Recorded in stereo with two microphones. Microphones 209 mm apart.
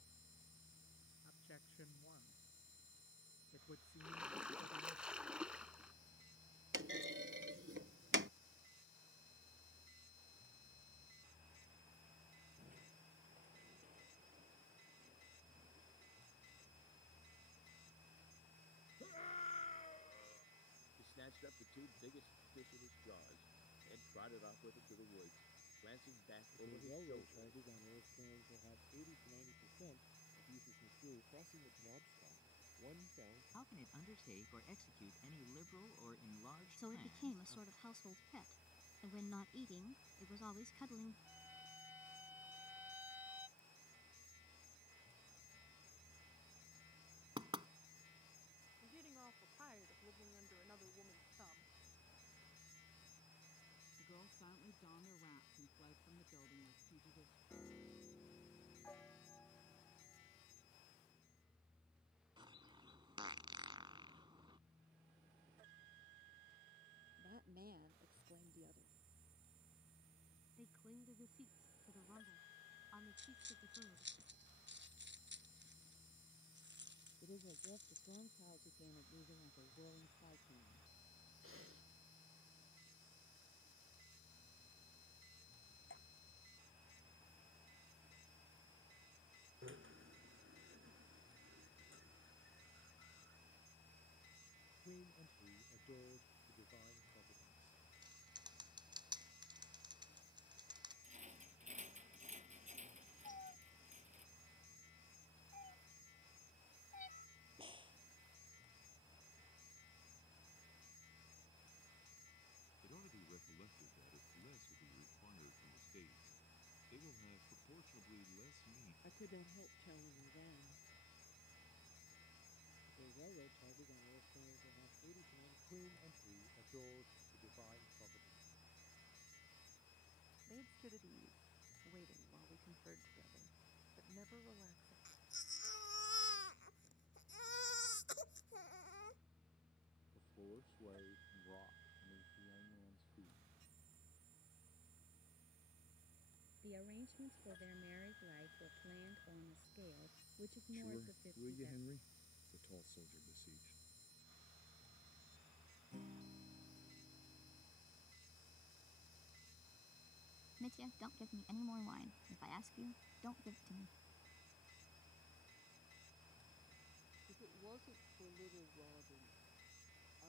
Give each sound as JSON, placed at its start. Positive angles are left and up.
{"t": 1.2, "sound": "a man speaking", "side_deg": 85}
{"t": 4.0, "sound": "a splash", "side_deg": -5}
{"t": 6.7, "sound": "a clunk", "side_deg": -75}
{"t": 12.6, "sound": "crushing", "side_deg": -40}
{"t": 19.0, "sound": "a scream", "side_deg": 30}
{"t": 21.0, "sound": "a man speaking", "side_deg": 65}
{"t": 26.5, "sound": "a man speaking", "side_deg": 40}
{"t": 31.3, "sound": "a man speaking", "side_deg": -40}
{"t": 33.5, "sound": "a man speaking", "side_deg": 5}
{"t": 36.8, "sound": "a woman speaking", "side_deg": 5}
{"t": 41.2, "sound": "a violin", "side_deg": -10}
{"t": 43.6, "sound": "a ringtone", "side_deg": 40}
{"t": 47.4, "sound": "knocking", "side_deg": -25}
{"t": 48.8, "sound": "a woman speaking", "side_deg": -5}
{"t": 54.0, "sound": "a woman speaking", "side_deg": 25}
{"t": 57.5, "sound": "a piano", "side_deg": 10}
{"t": 62.4, "sound": "a bird", "side_deg": -25}
{"t": 67.2, "sound": "a woman speaking", "side_deg": -45}
{"t": 70.6, "sound": "a woman speaking", "side_deg": -5}
{"t": 73.2, "sound": "a dropped coin", "side_deg": -60}
{"t": 77.2, "sound": "a woman speaking", "side_deg": 40}
{"t": 81.4, "sound": "breathing", "side_deg": -85}
{"t": 85.9, "sound": "dripping", "side_deg": 70}
{"t": 89.6, "sound": "a drill", "side_deg": -70}
{"t": 94.8, "sound": "a man speaking", "side_deg": 35}
{"t": 98.0, "sound": "typing on a keyboard", "side_deg": -20}
{"t": 101.0, "sound": "a rattle", "side_deg": -35}
{"t": 103.2, "sound": "a cat meowing", "side_deg": 40}
{"t": 107.6, "sound": "a crack", "side_deg": -25}
{"t": 112.8, "sound": "a man speaking", "side_deg": 35}
{"t": 119.0, "sound": "a woman speaking", "side_deg": 65}
{"t": 122.9, "sound": "a man speaking", "side_deg": 70}
{"t": 125.7, "sound": "a man speaking", "side_deg": -5}
{"t": 130.5, "sound": "a woman speaking", "side_deg": -10}
{"t": 135.1, "sound": "a baby crying", "side_deg": 65}
{"t": 140.1, "sound": "a man speaking", "side_deg": 25}
{"t": 146.6, "sound": "a woman speaking", "side_deg": -60}
{"t": 150.7, "sound": "a man speaking", "side_deg": 40}
{"t": 155.9, "sound": "a guitar", "side_deg": -35}
{"t": 160.6, "sound": "a woman speaking", "side_deg": 0}
{"t": 167.3, "sound": "a woman speaking", "side_deg": -20}